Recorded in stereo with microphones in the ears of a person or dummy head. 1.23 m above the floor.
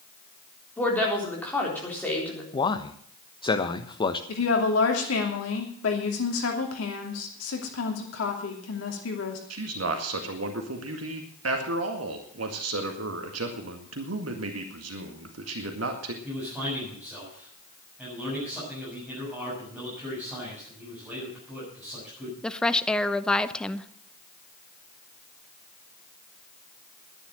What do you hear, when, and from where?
0.8 s a woman speaking: 10° left (ahead or behind), 4 m
2.5 s a man speaking: 25° left (ahead or behind), 1.2 m
4.3 s a woman speaking: 85° left, 2.5 m
9.5 s a man speaking: 80° right, 1.8 m
16.2 s a man speaking: 5° right (ahead or behind), 6.5 m
22.4 s a woman speaking: centre (ahead or behind), 0.8 m